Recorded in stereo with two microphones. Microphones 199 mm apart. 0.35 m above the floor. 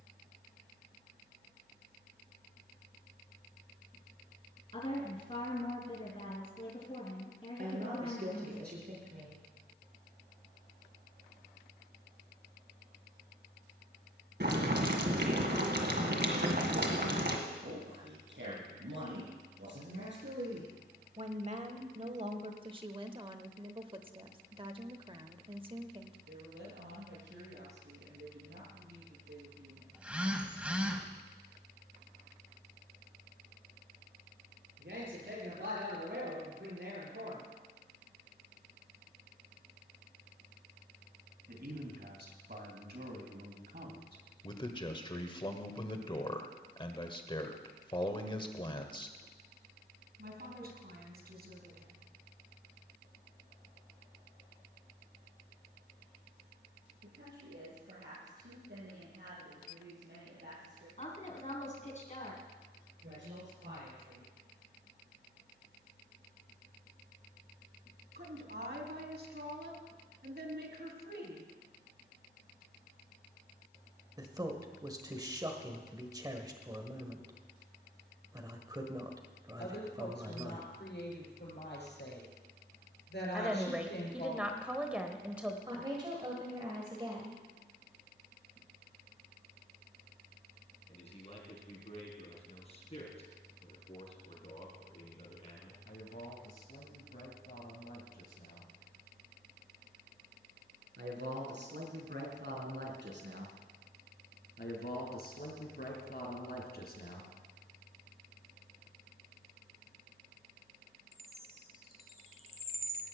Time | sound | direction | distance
4.7 | a woman speaking | 30° left (ahead or behind) | 4 m
7.6 | a woman speaking | 55° right (ahead or behind) | 6.5 m
14.4 | boiling | 65° right (ahead or behind) | 1.8 m
17.5 | a man speaking | 80° right | 8.5 m
21.2 | a woman speaking | 40° right (ahead or behind) | 1.4 m
22.6 | a woman speaking | 30° right (ahead or behind) | 0.9 m
26.3 | a woman speaking | 75° right (ahead or behind) | 7 m
29.9 | a phone buzzing | 5° right (ahead or behind) | 1.2 m
34.8 | a man speaking | 65° right (ahead or behind) | 7 m
41.5 | a man speaking | 60° right (ahead or behind) | 3 m
44.4 | a man speaking | 25° left (ahead or behind) | 1.3 m
50.2 | a woman speaking | 60° right (ahead or behind) | 4 m
57.0 | a woman speaking | 75° right (ahead or behind) | 7 m
61.0 | a woman speaking | 40° left (ahead or behind) | 3.5 m
63.0 | a man speaking | 80° right | 7.5 m
68.2 | a woman speaking | 65° right (ahead or behind) | 3 m
74.2 | a man speaking | 20° right (ahead or behind) | 1.4 m
79.6 | a woman speaking | 65° left (ahead or behind) | 5.5 m
83.3 | a woman speaking | 5° right (ahead or behind) | 1.1 m
85.7 | a woman speaking | 25° right (ahead or behind) | 1.8 m
90.9 | a man speaking | 35° left (ahead or behind) | 4 m
95.8 | a man speaking | 55° left (ahead or behind) | 2 m
101.0 | a man speaking | 70° right (ahead or behind) | 4 m
104.6 | a man speaking | 55° left (ahead or behind) | 3.5 m
111.1 | a chime | 35° right (ahead or behind) | 2.5 m